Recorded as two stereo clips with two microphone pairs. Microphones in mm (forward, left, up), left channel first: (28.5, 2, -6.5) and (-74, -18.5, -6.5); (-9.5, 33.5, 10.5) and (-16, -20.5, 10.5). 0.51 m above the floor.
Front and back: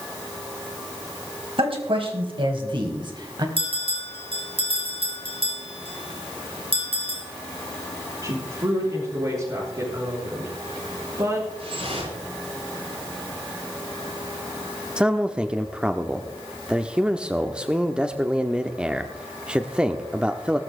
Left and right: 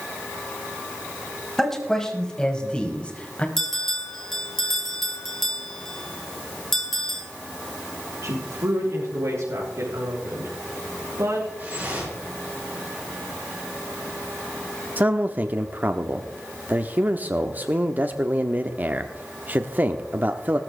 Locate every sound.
1.6 s a man speaking: 165° left, 3 m; by 3.5 s 145° left, 2.5 m
3.6 s a bell: 165° left, 3.5 m
8.2 s a woman speaking: 120° right, 5 m
11.6 s dripping: 155° right, 9 m
15.0 s a man speaking: 100° right, 0.8 m